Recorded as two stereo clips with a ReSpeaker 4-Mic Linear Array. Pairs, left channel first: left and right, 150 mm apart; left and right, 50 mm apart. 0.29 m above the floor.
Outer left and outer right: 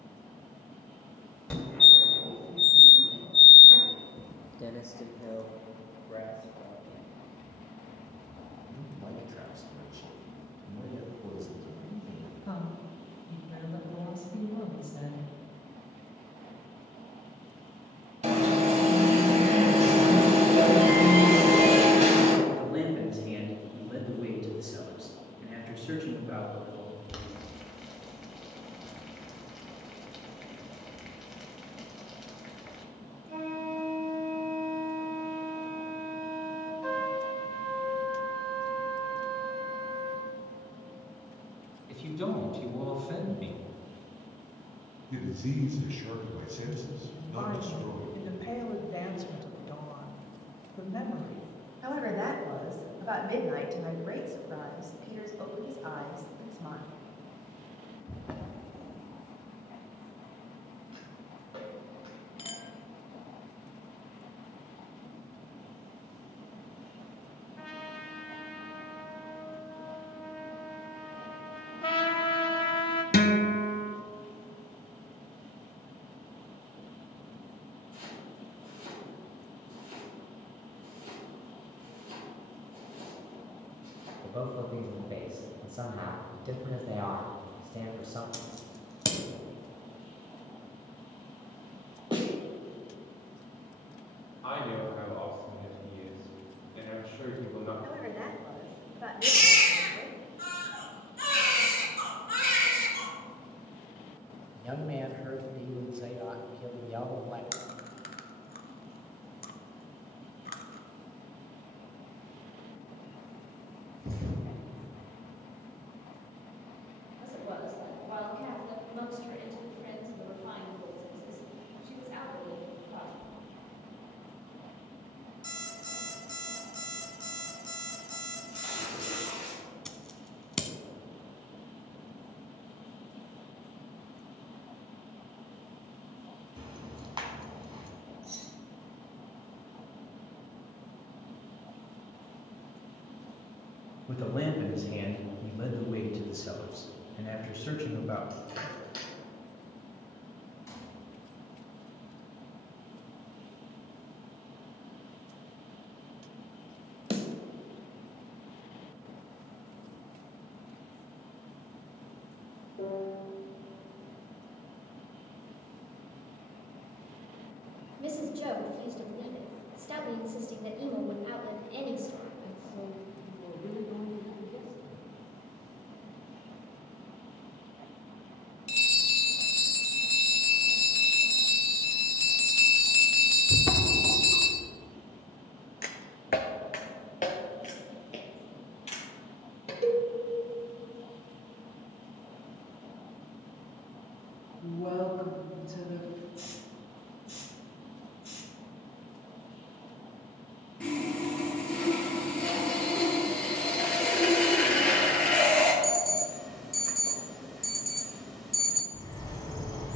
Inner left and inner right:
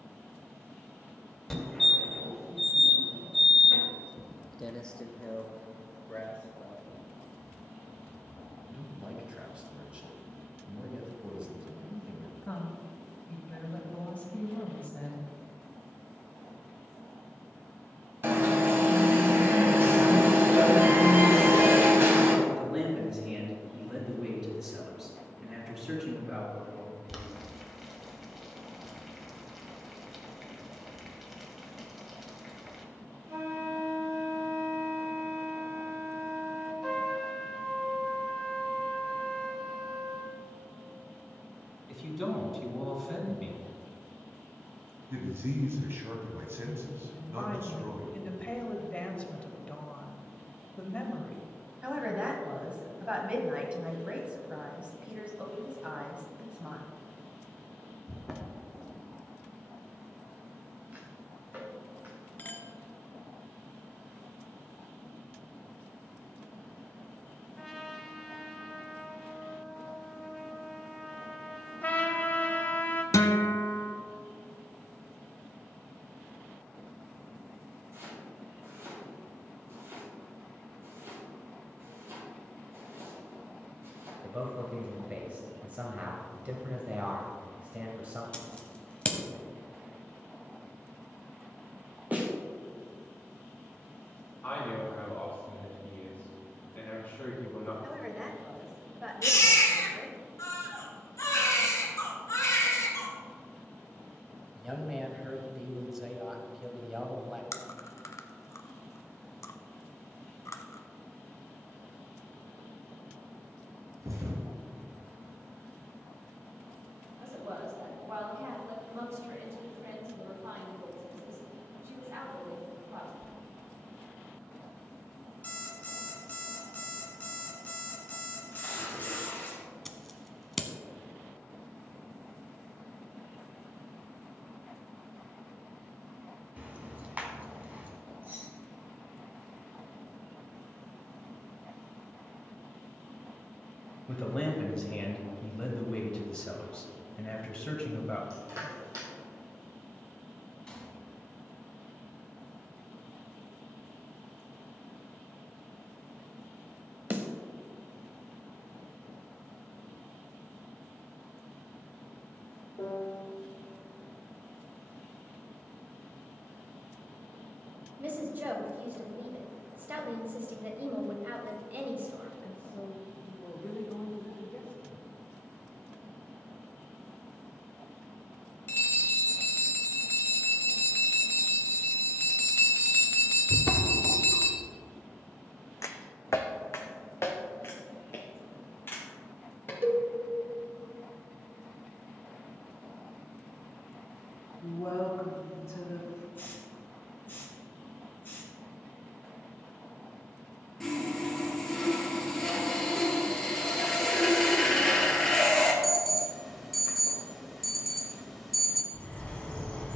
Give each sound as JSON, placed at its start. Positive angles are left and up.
{"t": 1.5, "sound": "a fire alarm", "side_deg": 5, "distance_m": 2.5}
{"t": 4.2, "sound": "footsteps", "side_deg": -5, "distance_m": 0.5}
{"t": 8.6, "sound": "a man speaking", "side_deg": -25, "distance_m": 2.0}
{"t": 12.4, "sound": "a woman speaking", "side_deg": 30, "distance_m": 1.8}
{"t": 18.2, "sound": "an alarm", "side_deg": -45, "distance_m": 1.4}
{"t": 22.5, "sound": "a man speaking", "side_deg": -25, "distance_m": 2.5}
{"t": 27.1, "sound": "boiling", "side_deg": -5, "distance_m": 1.6}
{"t": 33.3, "sound": "a flute", "side_deg": -60, "distance_m": 2.5}
{"t": 36.8, "sound": "a trumpet", "side_deg": 0, "distance_m": 1.8}
{"t": 41.9, "sound": "a man speaking", "side_deg": 0, "distance_m": 3.0}
{"t": 45.1, "sound": "a man speaking", "side_deg": -50, "distance_m": 1.6}
{"t": 47.1, "sound": "a woman speaking", "side_deg": 25, "distance_m": 1.2}
{"t": 51.8, "sound": "a woman speaking", "side_deg": -25, "distance_m": 1.7}
{"t": 58.1, "sound": "footsteps", "side_deg": -5, "distance_m": 1.1}
{"t": 62.4, "sound": "a clink", "side_deg": 35, "distance_m": 0.7}
{"t": 67.6, "sound": "a trumpet", "side_deg": 5, "distance_m": 1.1}
{"t": 71.8, "sound": "a trumpet", "side_deg": 35, "distance_m": 0.8}
{"t": 73.1, "sound": "a guitar", "side_deg": 80, "distance_m": 0.8}
{"t": 77.9, "sound": "chopping", "side_deg": -55, "distance_m": 3.5}
{"t": 84.2, "sound": "a man speaking", "side_deg": -30, "distance_m": 1.1}
{"t": 88.3, "sound": "scissors", "side_deg": 25, "distance_m": 1.2}
{"t": 92.1, "sound": "a snare drum", "side_deg": -30, "distance_m": 2.5}
{"t": 94.4, "sound": "a man speaking", "side_deg": 35, "distance_m": 3.0}
{"t": 97.8, "sound": "a woman speaking", "side_deg": -10, "distance_m": 1.1}
{"t": 99.2, "sound": "a baby crying", "side_deg": 80, "distance_m": 2.0}
{"t": 104.6, "sound": "a man speaking", "side_deg": -5, "distance_m": 1.3}
{"t": 107.5, "sound": "chewing", "side_deg": 70, "distance_m": 0.6}
{"t": 114.0, "sound": "a thud", "side_deg": -75, "distance_m": 1.8}
{"t": 117.2, "sound": "a woman speaking", "side_deg": -60, "distance_m": 3.5}
{"t": 123.2, "sound": "a whoosh", "side_deg": 20, "distance_m": 0.5}
{"t": 125.4, "sound": "an alarm clock", "side_deg": 25, "distance_m": 2.0}
{"t": 128.5, "sound": "tearing paper", "side_deg": 40, "distance_m": 3.5}
{"t": 129.8, "sound": "scissors", "side_deg": 5, "distance_m": 0.9}
{"t": 136.6, "sound": "ticking", "side_deg": -30, "distance_m": 1.2}
{"t": 138.2, "sound": "keys jangling", "side_deg": -40, "distance_m": 3.0}
{"t": 144.1, "sound": "a man speaking", "side_deg": 20, "distance_m": 1.2}
{"t": 148.3, "sound": "crushing", "side_deg": -65, "distance_m": 3.5}
{"t": 150.7, "sound": "a gunshot", "side_deg": 15, "distance_m": 1.7}
{"t": 157.1, "sound": "a snare drum", "side_deg": -35, "distance_m": 0.9}
{"t": 162.8, "sound": "a piano", "side_deg": 80, "distance_m": 2.5}
{"t": 168.0, "sound": "a woman speaking", "side_deg": -35, "distance_m": 1.5}
{"t": 172.4, "sound": "a woman speaking", "side_deg": 30, "distance_m": 1.0}
{"t": 178.7, "sound": "a bell", "side_deg": 40, "distance_m": 1.1}
{"t": 183.5, "sound": "footsteps", "side_deg": -5, "distance_m": 2.0}
{"t": 189.8, "sound": "a cowbell", "side_deg": -40, "distance_m": 0.8}
{"t": 194.6, "sound": "a woman speaking", "side_deg": 65, "distance_m": 3.0}
{"t": 196.3, "sound": "a hiss", "side_deg": 35, "distance_m": 2.5}
{"t": 200.8, "sound": "sawing", "side_deg": 5, "distance_m": 2.0}
{"t": 205.8, "sound": "an alarm", "side_deg": 0, "distance_m": 1.1}
{"t": 208.9, "sound": "a bird", "side_deg": 25, "distance_m": 2.0}